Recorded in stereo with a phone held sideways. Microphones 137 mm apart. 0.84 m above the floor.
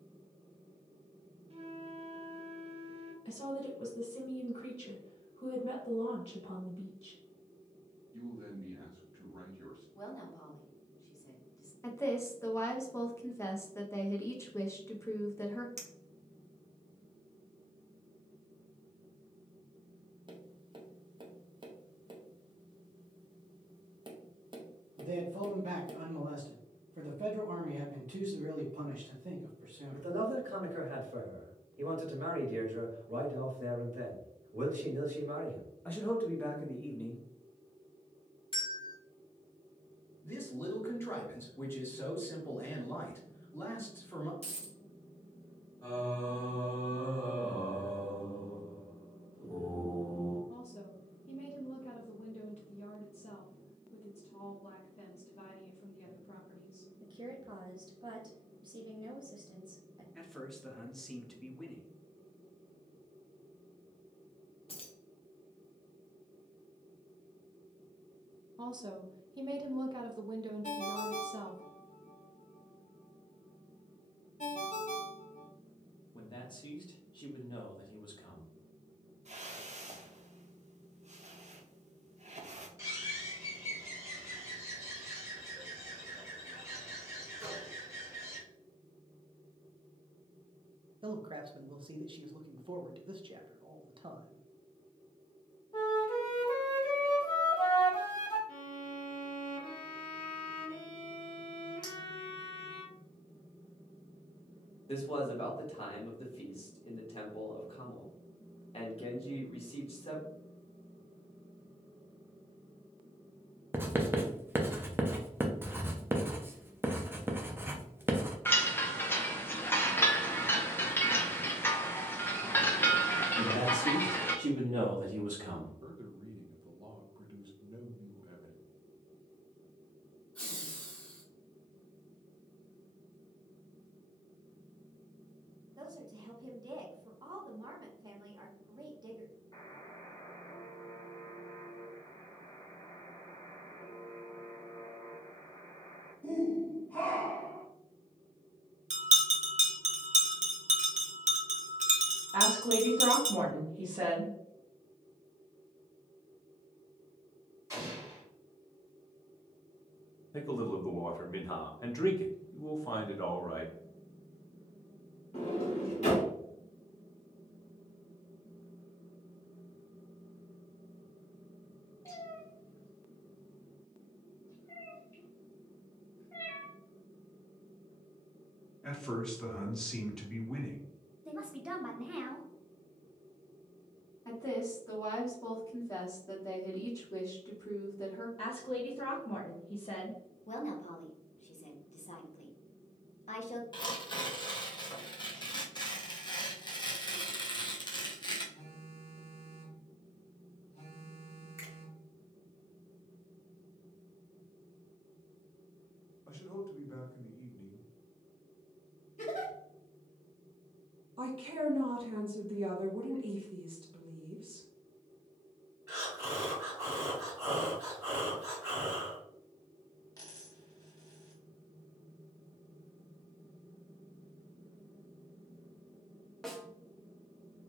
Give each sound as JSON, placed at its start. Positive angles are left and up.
{"t": 1.5, "sound": "a flute", "side_deg": -45, "distance_m": 0.5}
{"t": 3.2, "sound": "a woman speaking", "side_deg": 40, "distance_m": 1.7}
{"t": 8.1, "sound": "a man speaking", "side_deg": -25, "distance_m": 0.8}
{"t": 9.9, "sound": "a woman speaking", "side_deg": 25, "distance_m": 0.8}
{"t": 11.8, "sound": "a woman speaking", "side_deg": 20, "distance_m": 0.8}
{"t": 15.8, "sound": "a clink", "side_deg": -60, "distance_m": 0.6}
{"t": 20.3, "sound": "tapping", "side_deg": -35, "distance_m": 0.8}
{"t": 25.0, "sound": "a man speaking", "side_deg": -60, "distance_m": 0.9}
{"t": 29.9, "sound": "a man speaking", "side_deg": -65, "distance_m": 1.2}
{"t": 35.9, "sound": "a man speaking", "side_deg": 15, "distance_m": 0.7}
{"t": 38.5, "sound": "a bell", "side_deg": -40, "distance_m": 2.0}
{"t": 40.2, "sound": "a man speaking", "side_deg": 20, "distance_m": 1.3}
{"t": 44.4, "sound": "a dropped coin", "side_deg": -50, "distance_m": 1.8}
{"t": 45.8, "sound": "singing", "side_deg": 30, "distance_m": 1.9}
{"t": 50.5, "sound": "a woman speaking", "side_deg": 50, "distance_m": 0.7}
{"t": 57.0, "sound": "a woman speaking", "side_deg": -35, "distance_m": 1.0}
{"t": 60.1, "sound": "a man speaking", "side_deg": 0, "distance_m": 0.8}
{"t": 64.7, "sound": "keys jangling", "side_deg": 45, "distance_m": 0.7}
{"t": 68.6, "sound": "a woman speaking", "side_deg": -35, "distance_m": 0.6}
{"t": 70.6, "sound": "a ringtone", "side_deg": 60, "distance_m": 0.5}
{"t": 76.1, "sound": "a man speaking", "side_deg": 35, "distance_m": 1.0}
{"t": 79.2, "sound": "a whoosh", "side_deg": -55, "distance_m": 0.6}
{"t": 82.8, "sound": "a bird", "side_deg": -25, "distance_m": 1.4}
{"t": 87.4, "sound": "a microwave", "side_deg": -15, "distance_m": 1.3}
{"t": 91.0, "sound": "a man speaking", "side_deg": -40, "distance_m": 0.6}
{"t": 95.7, "sound": "a flute", "side_deg": 35, "distance_m": 1.6}
{"t": 98.5, "sound": "a violin", "side_deg": 45, "distance_m": 1.5}
{"t": 101.8, "sound": "a clink", "side_deg": 30, "distance_m": 1.2}
{"t": 104.9, "sound": "a man speaking", "side_deg": 45, "distance_m": 1.3}
{"t": 113.7, "sound": "writing", "side_deg": -15, "distance_m": 0.6}
{"t": 118.5, "sound": "a chime", "side_deg": 15, "distance_m": 0.6}
{"t": 123.4, "sound": "a man speaking", "side_deg": -65, "distance_m": 0.9}
{"t": 125.8, "sound": "a man speaking", "side_deg": -35, "distance_m": 0.7}
{"t": 130.3, "sound": "laughter", "side_deg": 10, "distance_m": 2.0}
{"t": 135.8, "sound": "a woman speaking", "side_deg": -30, "distance_m": 0.8}
{"t": 139.5, "sound": "a buzzer", "side_deg": 35, "distance_m": 1.1}
{"t": 146.2, "sound": "a shout", "side_deg": 10, "distance_m": 1.0}
{"t": 148.9, "sound": "a bell", "side_deg": -60, "distance_m": 0.5}
{"t": 152.3, "sound": "a woman speaking", "side_deg": -25, "distance_m": 1.2}
{"t": 157.7, "sound": "an explosion", "side_deg": -25, "distance_m": 1.9}
{"t": 160.3, "sound": "a man speaking", "side_deg": 25, "distance_m": 0.6}
{"t": 165.3, "sound": "a sliding door", "side_deg": 50, "distance_m": 1.4}
{"t": 172.1, "sound": "a cat meowing", "side_deg": 20, "distance_m": 1.1}
{"t": 178.8, "sound": "a man speaking", "side_deg": 5, "distance_m": 1.2}
{"t": 181.2, "sound": "a woman speaking", "side_deg": -10, "distance_m": 0.9}
{"t": 184.2, "sound": "a woman speaking", "side_deg": 25, "distance_m": 1.6}
{"t": 188.4, "sound": "a woman speaking", "side_deg": 45, "distance_m": 0.7}
{"t": 190.5, "sound": "a woman speaking", "side_deg": 60, "distance_m": 0.7}
{"t": 193.7, "sound": "tearing paper", "side_deg": 35, "distance_m": 0.6}
{"t": 198.5, "sound": "a phone buzzing", "side_deg": 50, "distance_m": 1.1}
{"t": 201.6, "sound": "a finger snap", "side_deg": -20, "distance_m": 1.6}
{"t": 206.3, "sound": "a man speaking", "side_deg": 20, "distance_m": 1.0}
{"t": 209.2, "sound": "a giggle", "side_deg": 65, "distance_m": 1.2}
{"t": 211.2, "sound": "a woman speaking", "side_deg": -40, "distance_m": 0.7}
{"t": 215.9, "sound": "breathing", "side_deg": -25, "distance_m": 2.0}
{"t": 220.2, "sound": "a dropped coin", "side_deg": 25, "distance_m": 1.0}
{"t": 226.4, "sound": "a snare drum", "side_deg": 0, "distance_m": 0.7}